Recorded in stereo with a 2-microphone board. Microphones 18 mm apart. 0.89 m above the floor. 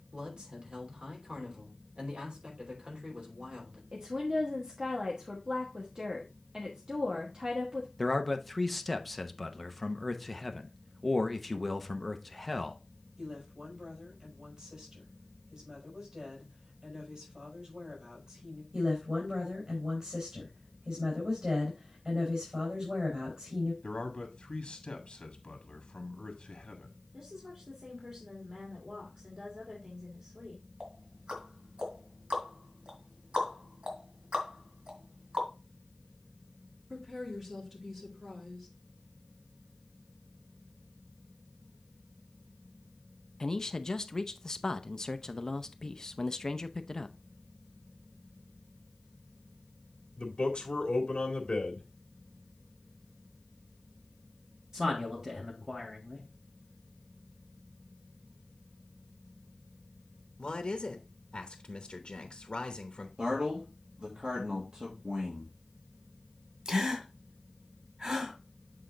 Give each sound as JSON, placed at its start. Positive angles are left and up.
{"t": 0.1, "sound": "a man speaking", "side_deg": -75, "distance_m": 3.0}
{"t": 3.9, "sound": "a woman speaking", "side_deg": -45, "distance_m": 1.2}
{"t": 8.0, "sound": "a man speaking", "side_deg": 0, "distance_m": 0.8}
{"t": 13.2, "sound": "a woman speaking", "side_deg": -55, "distance_m": 5.0}
{"t": 18.7, "sound": "a woman speaking", "side_deg": -45, "distance_m": 3.5}
{"t": 23.8, "sound": "a man speaking", "side_deg": 75, "distance_m": 1.2}
{"t": 27.1, "sound": "a woman speaking", "side_deg": -55, "distance_m": 2.0}
{"t": 30.8, "sound": "ticking", "side_deg": -75, "distance_m": 2.0}
{"t": 36.9, "sound": "a woman speaking", "side_deg": -20, "distance_m": 2.5}
{"t": 43.4, "sound": "a man speaking", "side_deg": 30, "distance_m": 0.5}
{"t": 50.2, "sound": "a man speaking", "side_deg": 60, "distance_m": 1.8}
{"t": 54.7, "sound": "a man speaking", "side_deg": -35, "distance_m": 2.0}
{"t": 60.4, "sound": "a man speaking", "side_deg": 60, "distance_m": 0.9}
{"t": 63.2, "sound": "a man speaking", "side_deg": -65, "distance_m": 1.8}
{"t": 66.7, "sound": "a gasp", "side_deg": -45, "distance_m": 2.0}